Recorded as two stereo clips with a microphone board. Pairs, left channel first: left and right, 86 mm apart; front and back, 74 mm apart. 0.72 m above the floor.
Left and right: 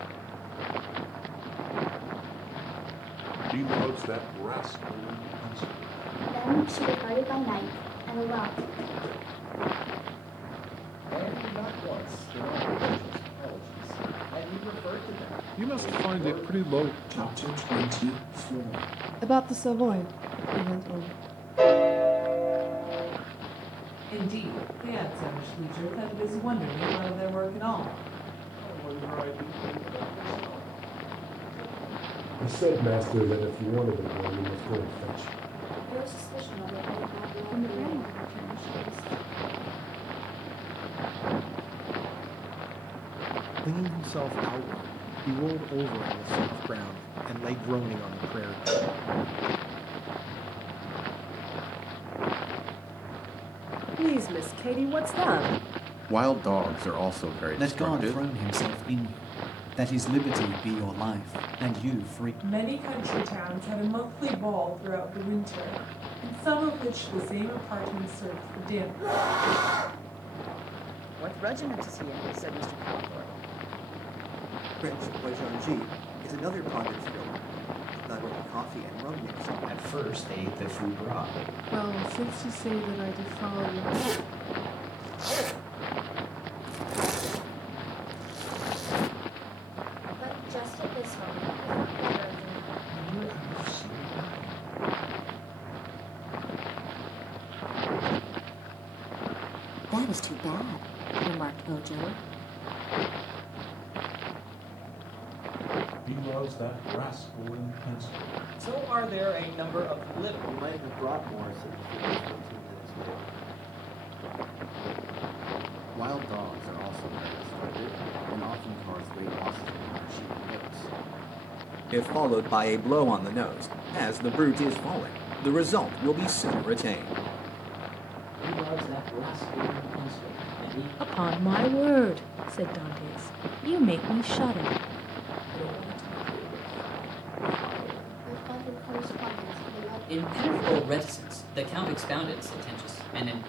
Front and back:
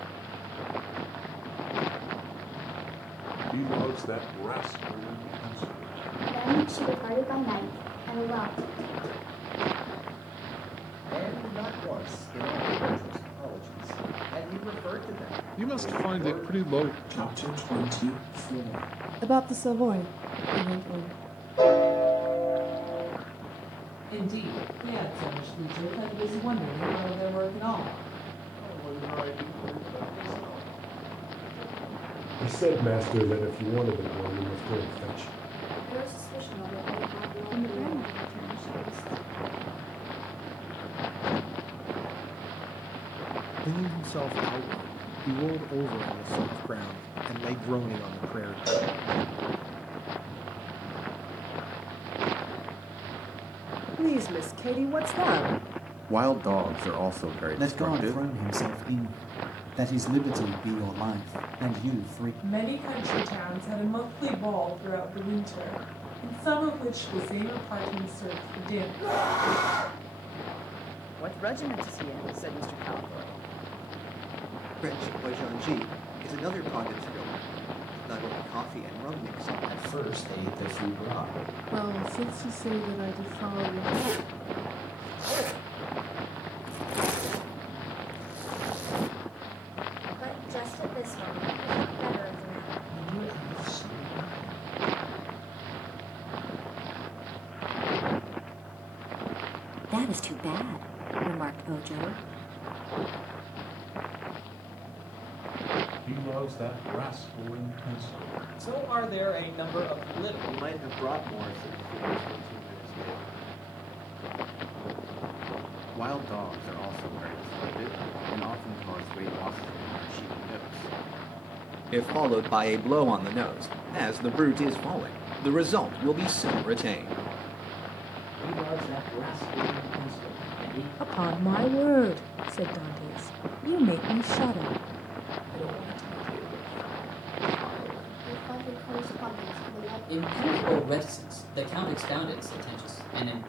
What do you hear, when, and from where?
3.5 s a man speaking: 5° left, 0.9 m; by 6.2 s 60° right, 4 m
6.3 s a woman speaking: 40° left, 3 m
8.6 s knocking: 20° left, 3.5 m
11.1 s a man speaking: 90° left, 2.5 m
15.6 s a man speaking: 60° right, 0.6 m
17.0 s a woman speaking: 40° right, 8 m
19.2 s a woman speaking: 160° right, 0.6 m
21.6 s a piano: 10° left, 3 m
24.1 s a woman speaking: 30° left, 4.5 m
28.6 s a man speaking: 45° left, 3 m
32.4 s a man speaking: 95° right, 1.6 m
35.8 s a woman speaking: 60° right, 7 m
37.5 s a woman speaking: 50° right, 1.0 m
43.6 s a man speaking: 35° right, 0.6 m
48.7 s a cowbell: 5° left, 6 m
54.0 s a woman speaking: 145° right, 0.8 m
56.1 s a man speaking: straight behind, 0.6 m
57.6 s a man speaking: straight behind, 1.1 m
62.4 s a woman speaking: 35° right, 4.5 m
69.0 s a scream: 35° right, 8 m
71.2 s a woman speaking: 50° right, 0.8 m
74.8 s a man speaking: 110° right, 1.1 m
79.7 s a man speaking: 10° right, 3 m
81.7 s a woman speaking: 175° right, 0.7 m
83.9 s a zipper: 175° right, 1.2 m
90.2 s a woman speaking: 50° right, 2.5 m
92.9 s a man speaking: 20° right, 2.5 m
99.9 s a woman speaking: 125° left, 0.8 m
106.0 s a man speaking: 105° left, 3.5 m
108.6 s a man speaking: 35° right, 2.5 m
110.5 s a man speaking: 75° right, 1.8 m
116.0 s a man speaking: 70° right, 1.3 m
121.9 s a man speaking: 125° left, 0.6 m
128.4 s a man speaking: 45° right, 6 m
131.0 s a woman speaking: 10° left, 0.5 m
135.5 s a woman speaking: 95° left, 2.5 m
138.2 s a woman speaking: 95° right, 1.8 m
140.1 s a man speaking: straight ahead, 3.5 m